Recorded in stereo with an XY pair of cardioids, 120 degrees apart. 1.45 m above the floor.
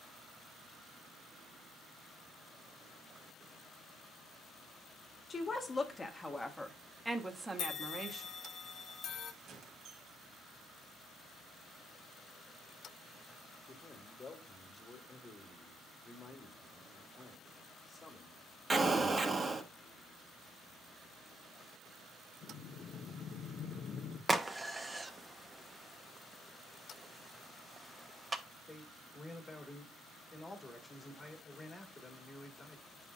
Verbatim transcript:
She was looked at, however, and with some admiration. They ran about in, in all directions, and I, I ran after them and nearly died.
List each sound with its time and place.
5.3 s a woman speaking: 30° left, 1.7 m; by 8.3 s 40° right, 1.2 m
7.6 s a bell: 65° left, 0.9 m
9.4 s a squeak: 60° right, 1.9 m
13.7 s a man speaking: 25° left, 1.7 m
18.7 s an explosion: 25° right, 1.2 m
22.4 s breathing: 50° left, 1.0 m
24.3 s a crack: 15° right, 0.9 m
28.7 s a man speaking: 20° left, 1.8 m